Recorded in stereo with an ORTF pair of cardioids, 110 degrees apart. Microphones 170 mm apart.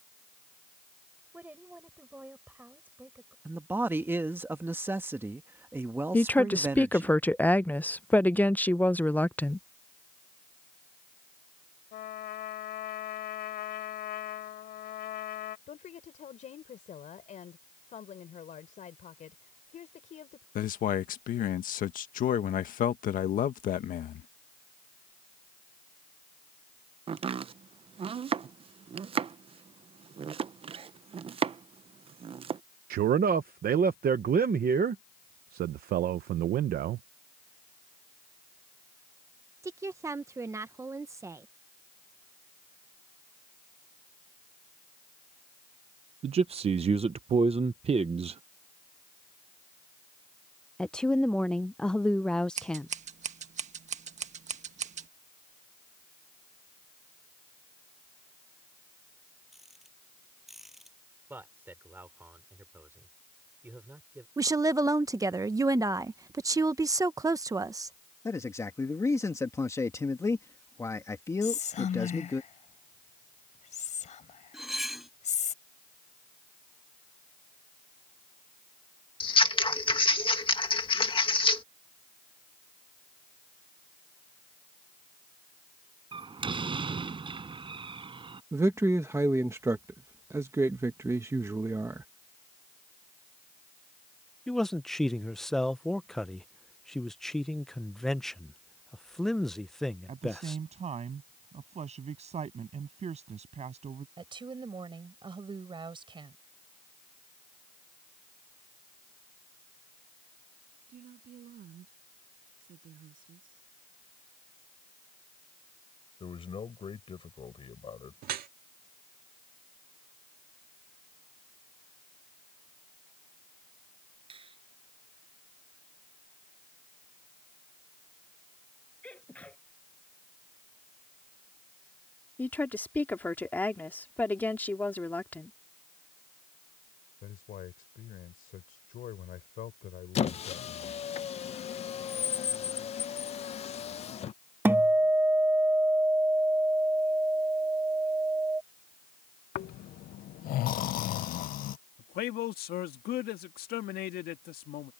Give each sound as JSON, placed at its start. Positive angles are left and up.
{"t": 1.3, "sound": "a woman speaking", "azimuth_deg": -10}
{"t": 3.5, "sound": "a man speaking", "azimuth_deg": -15}
{"t": 6.1, "sound": "a woman speaking", "azimuth_deg": 10}
{"t": 11.9, "sound": "a trumpet", "azimuth_deg": 70}
{"t": 15.7, "sound": "a woman speaking", "azimuth_deg": 50}
{"t": 20.6, "sound": "a man speaking", "azimuth_deg": 55}
{"t": 27.1, "sound": "chopping", "azimuth_deg": -35}
{"t": 32.9, "sound": "a man speaking", "azimuth_deg": -65}
{"t": 39.6, "sound": "a woman speaking", "azimuth_deg": -20}
{"t": 46.2, "sound": "a man speaking", "azimuth_deg": -40}
{"t": 50.8, "sound": "a woman speaking", "azimuth_deg": 5}
{"t": 52.6, "sound": "scissors", "azimuth_deg": -45}
{"t": 59.5, "sound": "a rattle", "azimuth_deg": 0}
{"t": 61.3, "sound": "a man speaking", "azimuth_deg": -10}
{"t": 64.4, "sound": "a woman speaking", "azimuth_deg": -20}
{"t": 68.2, "sound": "a man speaking", "azimuth_deg": 20}
{"t": 71.4, "sound": "whispering", "azimuth_deg": 45}
{"t": 74.5, "sound": "cutlery clinking", "azimuth_deg": 0}
{"t": 79.2, "sound": "scissors", "azimuth_deg": 30}
{"t": 86.1, "sound": "a door slam", "azimuth_deg": -30}
{"t": 88.5, "sound": "a man speaking", "azimuth_deg": -15}
{"t": 94.5, "sound": "a man speaking", "azimuth_deg": 0}
{"t": 100.1, "sound": "a man speaking", "azimuth_deg": -40}
{"t": 104.2, "sound": "a woman speaking", "azimuth_deg": -30}
{"t": 110.9, "sound": "a woman speaking", "azimuth_deg": -55}
{"t": 116.2, "sound": "a man speaking", "azimuth_deg": 35}
{"t": 118.2, "sound": "dripping", "azimuth_deg": -65}
{"t": 124.3, "sound": "a finger snap", "azimuth_deg": -35}
{"t": 129.0, "sound": "a sneeze", "azimuth_deg": 10}
{"t": 132.4, "sound": "a woman speaking", "azimuth_deg": 10}
{"t": 137.2, "sound": "a man speaking", "azimuth_deg": 60}
{"t": 140.2, "sound": "a squeak", "azimuth_deg": 40}
{"t": 144.7, "sound": "a guitar", "azimuth_deg": -15}
{"t": 149.6, "sound": "snoring", "azimuth_deg": 65}
{"t": 152.0, "sound": "a man speaking", "azimuth_deg": 70}